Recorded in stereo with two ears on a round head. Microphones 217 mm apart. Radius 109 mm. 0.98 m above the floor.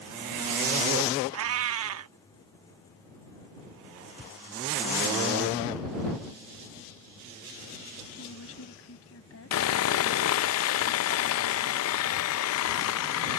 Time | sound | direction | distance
1.3 | a cat meowing | 65° right (ahead or behind) | ?
4.2 | a thud | 20° right (ahead or behind) | ?
8.2 | a woman speaking | 60° left (ahead or behind) | ?
9.5 | sawing | 60° left (ahead or behind) | ?